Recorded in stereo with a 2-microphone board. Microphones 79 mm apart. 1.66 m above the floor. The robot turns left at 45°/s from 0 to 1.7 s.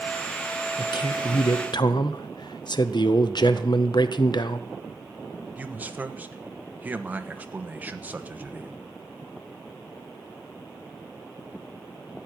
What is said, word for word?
"I can't read it, Tom," said the old gentleman, breaking down. "You must first hear my explanation, such as it is.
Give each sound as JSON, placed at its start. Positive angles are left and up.
{"t": 0.8, "sound": "a man speaking", "azimuth_deg": 115, "distance_m": 0.7}
{"t": 5.6, "sound": "a man speaking", "side_deg": -20, "distance_m": 1.3}